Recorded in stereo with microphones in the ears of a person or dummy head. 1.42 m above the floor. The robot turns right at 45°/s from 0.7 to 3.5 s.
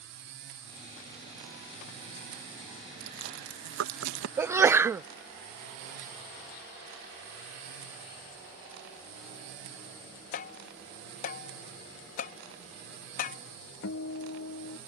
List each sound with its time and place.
3.0 s chewing: 55° right (ahead or behind); by 4.3 s 80° right
4.4 s a sneeze: 20° right (ahead or behind)
10.3 s tapping: 40° left (ahead or behind)
13.8 s a guitar: 60° left (ahead or behind)